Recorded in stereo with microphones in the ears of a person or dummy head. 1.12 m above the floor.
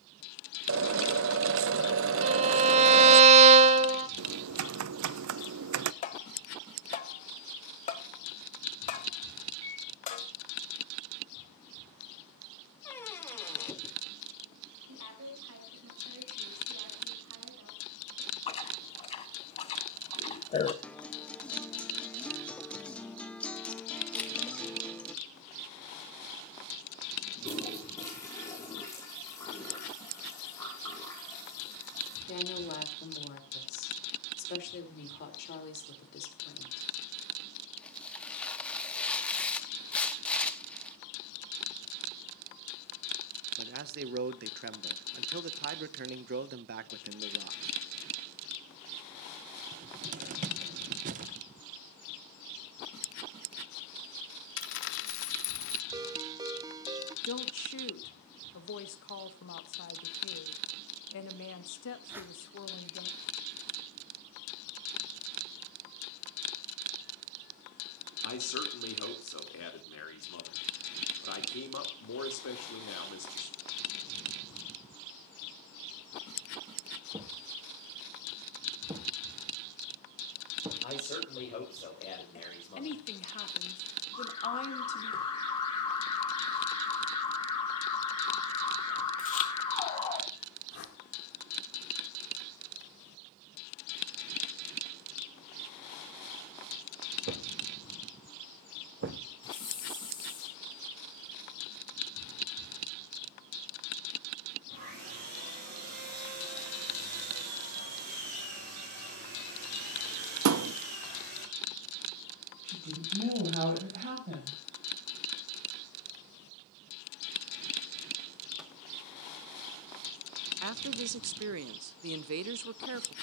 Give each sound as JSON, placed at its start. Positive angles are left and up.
{"t": 0.7, "sound": "a drill", "side_deg": -65, "distance_m": 0.9}
{"t": 2.2, "sound": "a violin", "side_deg": -35, "distance_m": 0.8}
{"t": 4.2, "sound": "typing on a keyboard", "side_deg": -75, "distance_m": 0.6}
{"t": 6.0, "sound": "tapping", "side_deg": 35, "distance_m": 1.5}
{"t": 9.6, "sound": "a microwave", "side_deg": 20, "distance_m": 3.0}
{"t": 12.8, "sound": "a squeak", "side_deg": 20, "distance_m": 1.4}
{"t": 14.9, "sound": "a woman speaking", "side_deg": -80, "distance_m": 7.5}
{"t": 18.5, "sound": "chewing", "side_deg": 30, "distance_m": 1.5}
{"t": 20.8, "sound": "a guitar", "side_deg": 10, "distance_m": 1.3}
{"t": 24.1, "sound": "a camera shutter", "side_deg": 10, "distance_m": 2.0}
{"t": 27.4, "sound": "a toilet flushing", "side_deg": 15, "distance_m": 6.0}
{"t": 32.3, "sound": "a woman speaking", "side_deg": 55, "distance_m": 3.5}
{"t": 37.8, "sound": "tearing paper", "side_deg": 10, "distance_m": 1.2}
{"t": 43.6, "sound": "a man speaking", "side_deg": -50, "distance_m": 0.8}
{"t": 49.7, "sound": "a cupboard door", "side_deg": -45, "distance_m": 0.8}
{"t": 54.6, "sound": "a dropped coin", "side_deg": 55, "distance_m": 0.8}
{"t": 55.9, "sound": "a ringtone", "side_deg": -20, "distance_m": 1.1}
{"t": 57.2, "sound": "a woman speaking", "side_deg": 65, "distance_m": 1.7}
{"t": 62.1, "sound": "a whoosh", "side_deg": -10, "distance_m": 2.5}
{"t": 68.2, "sound": "a man speaking", "side_deg": 70, "distance_m": 3.0}
{"t": 77.1, "sound": "a thud", "side_deg": -20, "distance_m": 5.0}
{"t": 80.8, "sound": "a man speaking", "side_deg": 35, "distance_m": 5.5}
{"t": 82.3, "sound": "a woman speaking", "side_deg": 35, "distance_m": 3.0}
{"t": 84.1, "sound": "an alarm", "side_deg": 25, "distance_m": 5.0}
{"t": 89.2, "sound": "chewing", "side_deg": 40, "distance_m": 1.7}
{"t": 90.7, "sound": "a whoosh", "side_deg": 55, "distance_m": 2.5}
{"t": 97.3, "sound": "a thud", "side_deg": -40, "distance_m": 1.1}
{"t": 99.4, "sound": "a hiss", "side_deg": 25, "distance_m": 3.5}
{"t": 104.7, "sound": "sawing", "side_deg": -55, "distance_m": 10.0}
{"t": 110.5, "sound": "a thud", "side_deg": -55, "distance_m": 0.6}
{"t": 112.6, "sound": "a woman speaking", "side_deg": -50, "distance_m": 7.0}
{"t": 118.6, "sound": "a microwave", "side_deg": -5, "distance_m": 1.5}
{"t": 120.6, "sound": "a woman speaking", "side_deg": -75, "distance_m": 0.8}